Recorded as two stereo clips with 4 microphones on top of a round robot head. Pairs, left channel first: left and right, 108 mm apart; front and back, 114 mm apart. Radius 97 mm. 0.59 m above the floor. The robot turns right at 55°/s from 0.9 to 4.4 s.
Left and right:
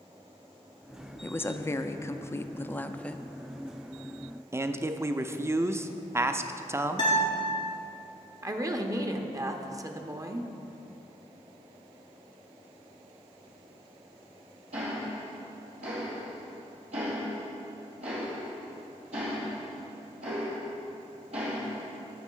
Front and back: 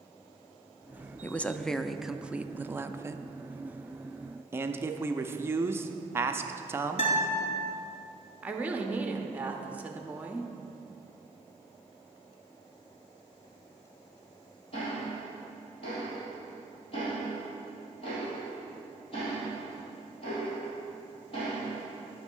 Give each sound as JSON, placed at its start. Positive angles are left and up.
{"t": 1.2, "sound": "a woman speaking", "azimuth_deg": 50, "distance_m": 0.6}
{"t": 4.5, "sound": "a man speaking", "azimuth_deg": -130, "distance_m": 0.6}
{"t": 7.0, "sound": "a guitar", "azimuth_deg": 30, "distance_m": 2.0}
{"t": 8.4, "sound": "a woman speaking", "azimuth_deg": -115, "distance_m": 1.0}
{"t": 14.7, "sound": "ticking", "azimuth_deg": -55, "distance_m": 3.0}